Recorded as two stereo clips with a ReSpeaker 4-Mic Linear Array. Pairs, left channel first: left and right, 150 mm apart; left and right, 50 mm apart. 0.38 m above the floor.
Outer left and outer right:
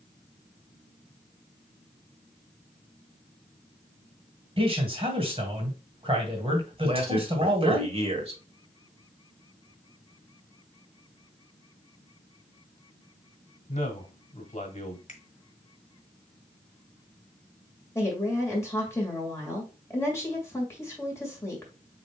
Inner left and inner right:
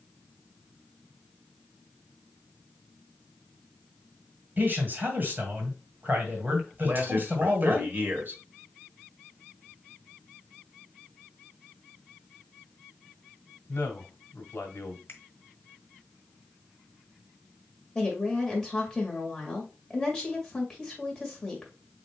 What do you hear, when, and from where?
4.6 s a man speaking: 40° right (ahead or behind), 1.8 m
6.8 s a man speaking: 40° right (ahead or behind), 1.4 m
13.7 s a man speaking: 50° left (ahead or behind), 1.6 m
15.1 s a finger snap: 55° left (ahead or behind), 1.3 m
17.9 s a woman speaking: 20° left (ahead or behind), 2.0 m